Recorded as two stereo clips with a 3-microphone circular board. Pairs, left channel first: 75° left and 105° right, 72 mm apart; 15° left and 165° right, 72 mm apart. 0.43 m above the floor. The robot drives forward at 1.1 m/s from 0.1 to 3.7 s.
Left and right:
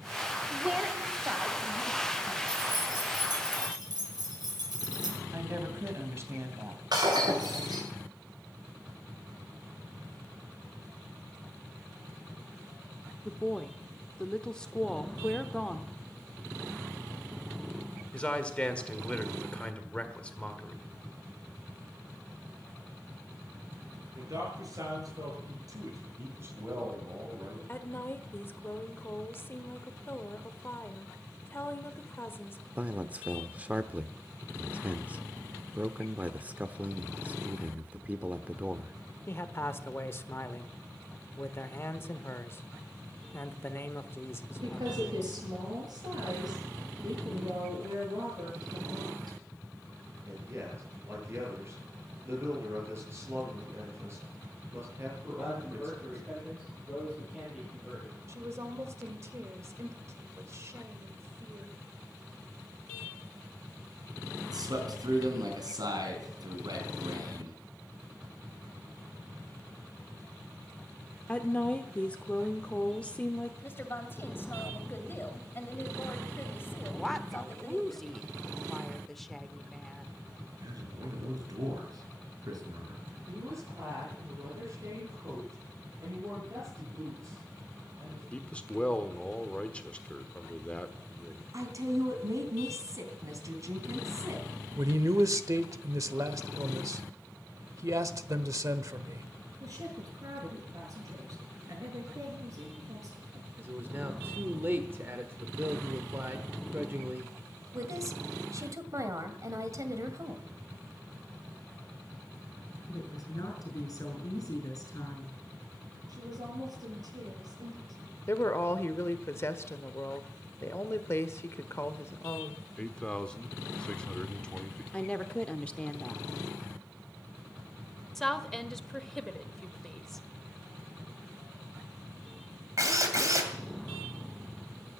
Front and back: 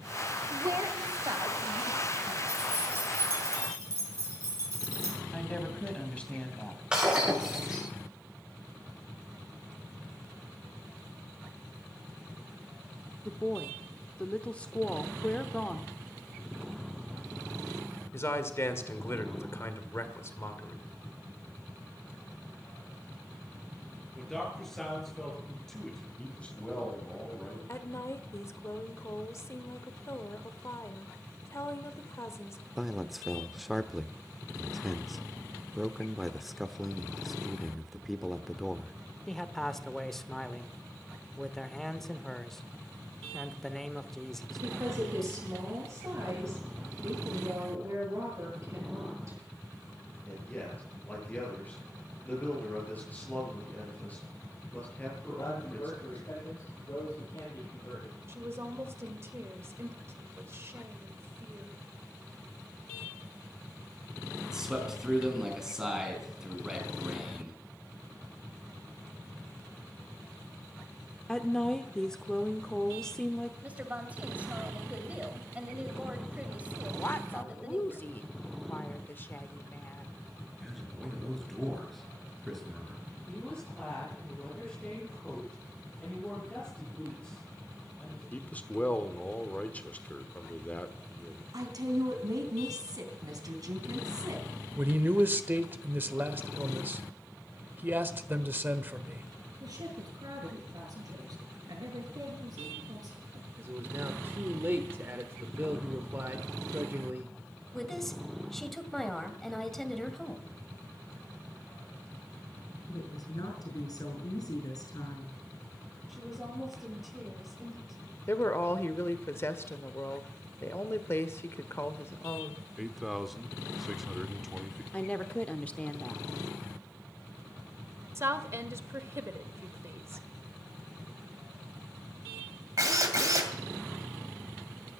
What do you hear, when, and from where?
0.5 s a woman speaking: 175° right, 1.1 m; by 2.4 s straight behind, 3 m
2.5 s keys jangling: 105° right, 7.5 m; by 5.2 s 115° right, 7.5 m
5.3 s a woman speaking: 55° right, 3 m
6.9 s breaking glass: 90° right, 8.5 m
13.2 s a woman speaking: 25° left, 0.7 m
18.1 s a man speaking: 15° left, 1.8 m
24.1 s a man speaking: 70° right, 7.5 m
26.2 s a man speaking: 55° right, 3 m
27.7 s a woman speaking: 35° left, 1.3 m
32.8 s a man speaking: 80° right, 0.8 m
39.3 s a man speaking: 95° left, 1.0 m
44.6 s a woman speaking: 120° right, 8.5 m
50.3 s a man speaking: 50° right, 7.5 m
55.4 s a man speaking: 25° right, 9.5 m
58.3 s a woman speaking: 130° right, 2.0 m
64.4 s a man speaking: 85° right, 4 m
71.3 s a woman speaking: 70° left, 0.8 m
73.6 s a woman speaking: 130° left, 2.5 m
77.0 s a woman speaking: 10° right, 1.1 m
80.6 s a man speaking: 75° right, 5.5 m
83.3 s a woman speaking: 60° right, 7.5 m
88.3 s a man speaking: 35° left, 1.2 m
91.5 s a woman speaking: 145° right, 3 m
94.8 s a man speaking: 115° right, 1.1 m
99.6 s a woman speaking: 140° right, 6.5 m
103.6 s a man speaking: 135° right, 1.1 m
107.7 s a woman speaking: 70° right, 1.9 m
112.9 s a woman speaking: 40° left, 5.5 m
116.1 s a woman speaking: 80° right, 8 m
118.3 s a woman speaking: 45° left, 1.0 m
122.8 s a man speaking: 110° left, 0.8 m
124.9 s a woman speaking: 40° left, 0.9 m
128.2 s a woman speaking: 160° left, 1.2 m
132.8 s a drill: 135° right, 2.5 m